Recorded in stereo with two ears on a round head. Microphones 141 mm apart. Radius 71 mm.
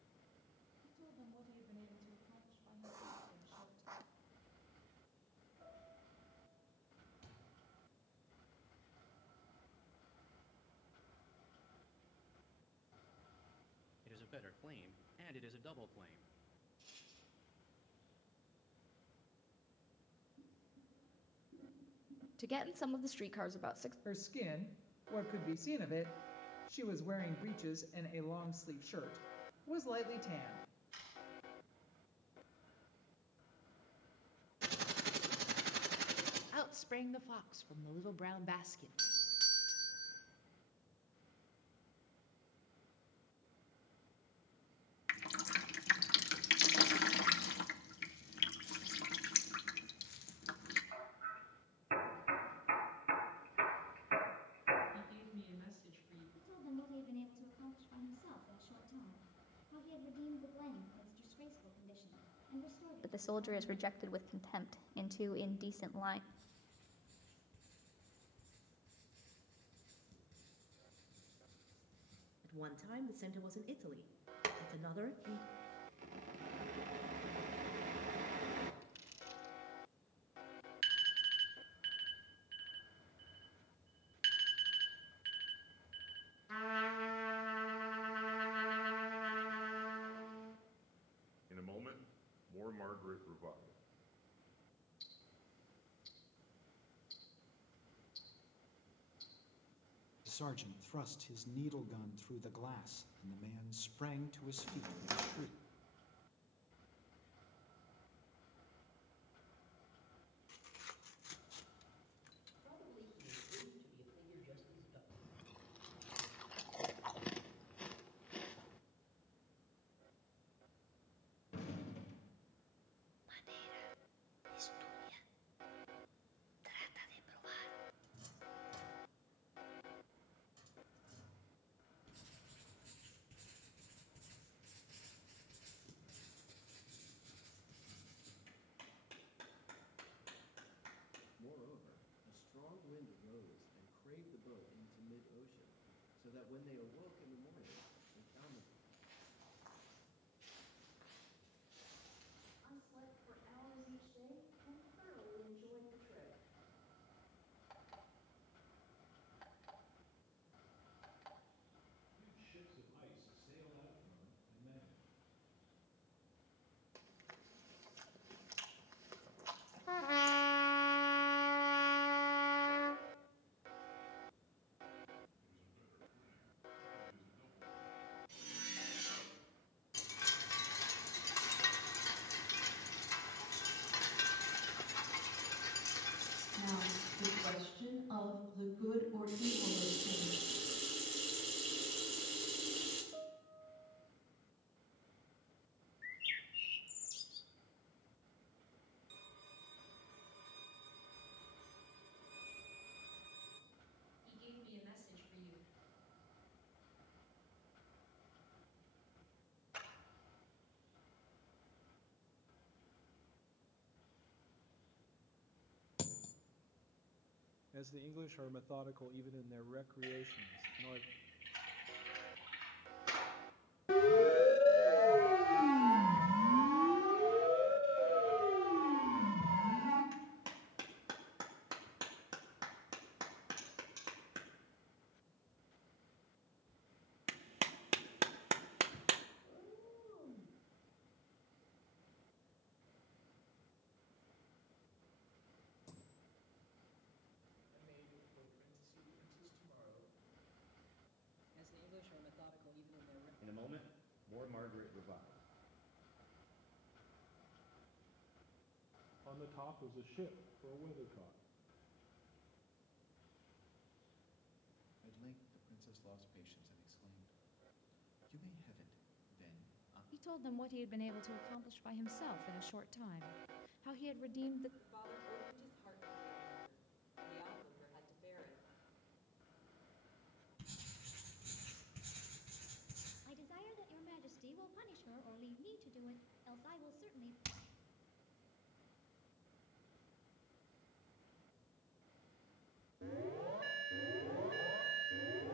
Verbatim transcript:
Titel, then what have you been able to accomplish by himself in a short time? It is a better claim, and it is a double claim. To get in some of the streetcars about six... Her skin, what could be seen of it, she was wearing breeches and a long-sleeve shirt, was lightly tanned. Out sprang the fox from the little brown basket. But the soldier is rejected with contempt into indecent life. At one time, the center was in Italy. At another, in... In a moment, more Margaret revived. The sergeant thrust his needle gun through the glass, and the man sprang to his feet with a shriek. Probably he is believed to be a figure just as dark. Moreover, a strong wind arose and carried the boat into mid-ocean, so that when they awoke in the morning, they found them. I slept for hours each day and thoroughly enjoyed the trip. Huge ships of ice sailed out from them and met him. Now, the question of the good or evil of things. He gave me a message for you. As the English are methodical even in their recreations, nor As the English are methodical even in their... In a moment, more Margaret revived. On the top was a ship for a weathercock. At length, the princess lost patience and exclaimed, "You may have it, then." Uh he told them what he had been able to accomplish by himself in a short time. How he had redeemed the... The father opened his heart to the onlooker. The onlooker had to bear it. I desire that your majesty will punish her or leave me to do it, else I will certainly...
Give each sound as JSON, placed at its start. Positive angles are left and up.
{"t": 0.8, "sound": "a woman speaking", "side_deg": -30, "distance_m": 2.5}
{"t": 2.8, "sound": "writing", "side_deg": -20, "distance_m": 0.7}
{"t": 5.6, "sound": "a piano", "side_deg": -25, "distance_m": 6.5}
{"t": 7.2, "sound": "a thud", "side_deg": -65, "distance_m": 7.5}
{"t": 14.1, "sound": "a man speaking", "side_deg": 0, "distance_m": 0.8}
{"t": 16.8, "sound": "a rattle", "side_deg": -30, "distance_m": 4.0}
{"t": 20.4, "sound": "boiling", "side_deg": -80, "distance_m": 7.5}
{"t": 22.4, "sound": "a woman speaking", "side_deg": 0, "distance_m": 0.6}
{"t": 24.1, "sound": "a woman speaking", "side_deg": 15, "distance_m": 1.1}
{"t": 30.9, "sound": "a camera shutter", "side_deg": -70, "distance_m": 8.0}
{"t": 34.6, "sound": "typing on a keyboard", "side_deg": -70, "distance_m": 1.6}
{"t": 36.5, "sound": "a woman speaking", "side_deg": 50, "distance_m": 0.8}
{"t": 39.0, "sound": "a doorbell", "side_deg": -30, "distance_m": 1.4}
{"t": 45.1, "sound": "dripping", "side_deg": 70, "distance_m": 1.0}
{"t": 50.9, "sound": "hammering", "side_deg": -50, "distance_m": 4.5}
{"t": 54.9, "sound": "a woman speaking", "side_deg": -55, "distance_m": 10.0}
{"t": 56.4, "sound": "a woman speaking", "side_deg": 50, "distance_m": 3.0}
{"t": 63.0, "sound": "a woman speaking", "side_deg": 25, "distance_m": 0.6}
{"t": 66.3, "sound": "writing", "side_deg": -85, "distance_m": 6.0}
{"t": 72.4, "sound": "a woman speaking", "side_deg": -60, "distance_m": 1.5}
{"t": 74.4, "sound": "boiling", "side_deg": -55, "distance_m": 1.3}
{"t": 78.8, "sound": "crumpling", "side_deg": -15, "distance_m": 1.7}
{"t": 80.8, "sound": "an alarm", "side_deg": -70, "distance_m": 2.5}
{"t": 86.5, "sound": "a trumpet", "side_deg": 0, "distance_m": 4.5}
{"t": 91.5, "sound": "a man speaking", "side_deg": -15, "distance_m": 1.7}
{"t": 95.0, "sound": "ticking", "side_deg": 5, "distance_m": 4.5}
{"t": 100.2, "sound": "a man speaking", "side_deg": 40, "distance_m": 1.0}
{"t": 104.6, "sound": "a crack", "side_deg": -20, "distance_m": 1.0}
{"t": 110.5, "sound": "tearing paper", "side_deg": 75, "distance_m": 0.9}
{"t": 112.6, "sound": "a man speaking", "side_deg": -40, "distance_m": 6.5}
{"t": 115.1, "sound": "chewing", "side_deg": 10, "distance_m": 0.6}
{"t": 121.5, "sound": "an explosion", "side_deg": 45, "distance_m": 1.7}
{"t": 123.3, "sound": "whispering", "side_deg": -60, "distance_m": 1.0}
{"t": 128.0, "sound": "a cupboard door", "side_deg": -30, "distance_m": 1.8}
{"t": 132.1, "sound": "writing", "side_deg": -50, "distance_m": 4.0}
{"t": 138.5, "sound": "a clap", "side_deg": -40, "distance_m": 5.5}
{"t": 141.4, "sound": "a man speaking", "side_deg": 55, "distance_m": 1.6}
{"t": 147.6, "sound": "footsteps", "side_deg": -55, "distance_m": 5.5}
{"t": 152.6, "sound": "a woman speaking", "side_deg": -30, "distance_m": 6.0}
{"t": 157.7, "sound": "an alarm clock", "side_deg": 0, "distance_m": 3.5}
{"t": 162.2, "sound": "a man speaking", "side_deg": -55, "distance_m": 5.0}
{"t": 166.9, "sound": "chewing", "side_deg": -15, "distance_m": 1.2}
{"t": 169.9, "sound": "a trumpet", "side_deg": 25, "distance_m": 1.1}
{"t": 175.4, "sound": "a man speaking", "side_deg": -40, "distance_m": 9.5}
{"t": 178.3, "sound": "a zipper", "side_deg": -80, "distance_m": 6.5}
{"t": 179.9, "sound": "a chime", "side_deg": 20, "distance_m": 1.0}
{"t": 186.6, "sound": "a woman speaking", "side_deg": -30, "distance_m": 8.0}
{"t": 189.3, "sound": "a running tap", "side_deg": -40, "distance_m": 3.5}
{"t": 193.1, "sound": "a piano", "side_deg": -15, "distance_m": 1.7}
{"t": 196.0, "sound": "a bird", "side_deg": 60, "distance_m": 1.0}
{"t": 199.1, "sound": "a violin", "side_deg": -80, "distance_m": 1.5}
{"t": 204.2, "sound": "a woman speaking", "side_deg": -70, "distance_m": 9.5}
{"t": 209.7, "sound": "a clap", "side_deg": -10, "distance_m": 5.5}
{"t": 216.0, "sound": "a dropped coin", "side_deg": 35, "distance_m": 0.7}
{"t": 217.7, "sound": "a man speaking", "side_deg": -20, "distance_m": 0.7}
{"t": 220.0, "sound": "typing on a keyboard", "side_deg": -30, "distance_m": 7.0}
{"t": 223.9, "sound": "a siren", "side_deg": 60, "distance_m": 2.5}
{"t": 230.1, "sound": "a clap", "side_deg": -30, "distance_m": 2.5}
{"t": 233.6, "sound": "a buzzer", "side_deg": -25, "distance_m": 5.0}
{"t": 237.3, "sound": "a clap", "side_deg": -40, "distance_m": 0.7}
{"t": 239.4, "sound": "a cat meowing", "side_deg": 45, "distance_m": 3.0}
{"t": 245.9, "sound": "a dropped coin", "side_deg": 25, "distance_m": 4.5}
{"t": 247.7, "sound": "a man speaking", "side_deg": -80, "distance_m": 5.5}
{"t": 251.6, "sound": "a man speaking", "side_deg": -60, "distance_m": 1.7}
{"t": 253.4, "sound": "a man speaking", "side_deg": -45, "distance_m": 1.4}
{"t": 259.2, "sound": "a man speaking", "side_deg": -15, "distance_m": 1.4}
{"t": 265.0, "sound": "a man speaking", "side_deg": 35, "distance_m": 2.0}
{"t": 270.1, "sound": "a woman speaking", "side_deg": 50, "distance_m": 0.5}
{"t": 274.8, "sound": "a woman speaking", "side_deg": 35, "distance_m": 4.0}
{"t": 280.6, "sound": "writing", "side_deg": -40, "distance_m": 4.0}
{"t": 283.2, "sound": "a woman speaking", "side_deg": 45, "distance_m": 1.2}
{"t": 287.4, "sound": "hammering", "side_deg": -65, "distance_m": 1.8}
{"t": 293.0, "sound": "an alarm", "side_deg": -80, "distance_m": 4.0}